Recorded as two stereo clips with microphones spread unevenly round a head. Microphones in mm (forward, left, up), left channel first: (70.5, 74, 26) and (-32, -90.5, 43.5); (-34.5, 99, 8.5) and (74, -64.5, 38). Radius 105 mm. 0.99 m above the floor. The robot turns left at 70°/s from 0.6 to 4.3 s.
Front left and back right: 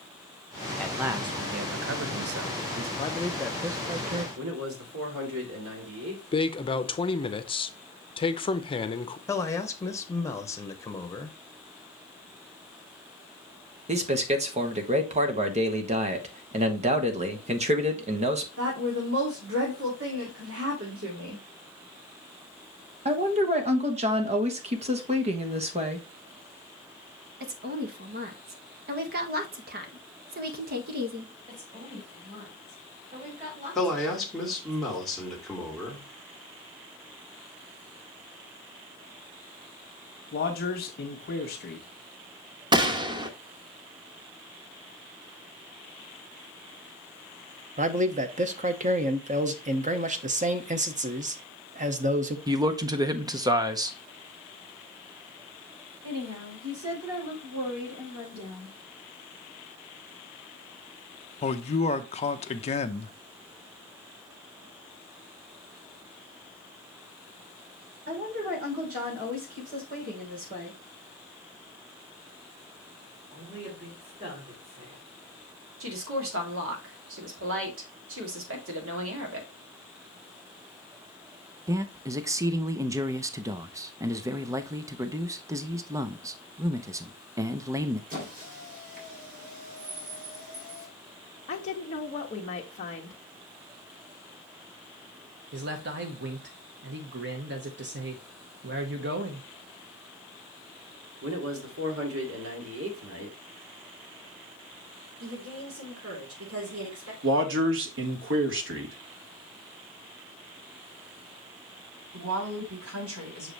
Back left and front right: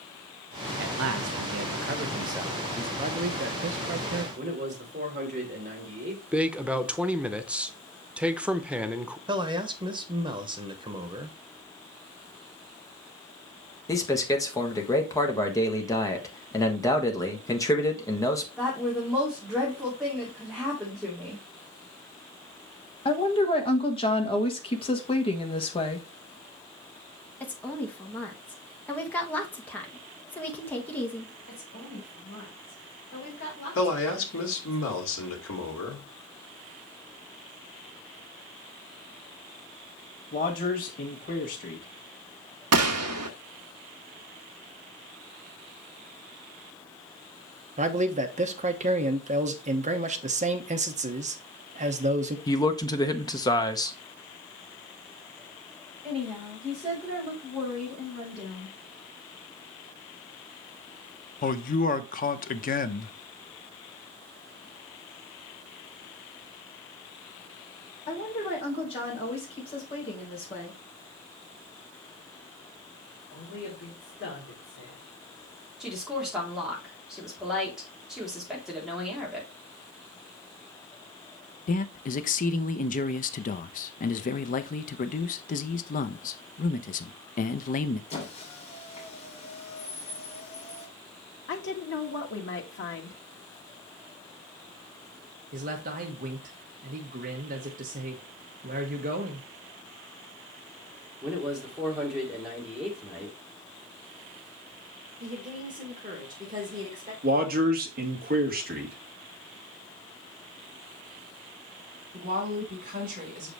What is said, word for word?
At last, when he had recovered himself, he spotted that this partridge, when it was the four hundred ninety-eighth, bake about twenty minutes, take from pan and... Shall I ask Miss Mellison to come over? These biscuits formed a great part of our daily diet, and undoubtedly contributed in no... That were the most dreadful thing that could happen to me. I wonder why Uncle John always keeps us waiting in this way. It's only four months, and we've got lots of time, so we can take it easy. It's only four months, and we've got lots Shall I ask Miss Mellison to come over? Lodgers in Queer Street. I believe that this criterion fails in very much the same instances as those who... He looked into the hypnotist's eyes. Anyhow, he said that I looked worried and run down. Oh, you are caught again. I wonder why Uncle John always keeps us waiting in this way. Only a bit stunned, it said. She discoursed on Locke. She was polite. She was suspected of knowing Arabic. Damp is exceedingly injurious to dogs and is very likely to produce diseased lungs, rheumatism, and lameness. I didn't know what we might find. His left eye winked, and he grinned as if to say, "Where are you going?" When it was the four hundred ninety-eighth night, he had gained some courage because he had expected... Lodgers in Queer Street. The Guadalupe country is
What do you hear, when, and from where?
0.8 s a man speaking: 25° right, 1.3 m; by 2.9 s 170° right, 1.3 m
3.0 s a man speaking: 5° left, 0.6 m; by 4.2 s 85° right, 0.6 m
4.3 s a man speaking: 115° right, 3 m
6.3 s a man speaking: 35° left, 0.8 m
9.3 s a man speaking: 5° left, 0.9 m
13.9 s a man speaking: 175° right, 1.2 m
18.6 s a woman speaking: 145° right, 2 m
23.1 s a woman speaking: straight behind, 1.2 m
27.4 s a woman speaking: 160° right, 1.5 m
31.5 s a woman speaking: 170° left, 4 m
33.8 s a man speaking: 145° left, 2 m
40.3 s a man speaking: 90° left, 1.6 m
42.7 s a gunshot: 55° right, 0.7 m
47.8 s a man speaking: 100° right, 1.0 m
52.5 s a man speaking: 170° left, 0.8 m
56.0 s a woman speaking: 145° right, 4.5 m
61.4 s a man speaking: 105° left, 0.8 m
68.1 s a woman speaking: 175° right, 3.5 m
73.3 s a man speaking: 170° left, 2.5 m
75.8 s a woman speaking: 145° right, 2.5 m
81.7 s a man speaking: 160° left, 0.5 m
88.1 s a squeak: 175° right, 2 m
91.5 s a woman speaking: 110° left, 1.5 m
95.5 s a man speaking: 105° right, 1.0 m
101.2 s a man speaking: 145° right, 2 m
105.2 s a woman speaking: 130° right, 3 m
107.2 s a man speaking: 105° right, 1.5 m
112.1 s a woman speaking: 115° right, 3.5 m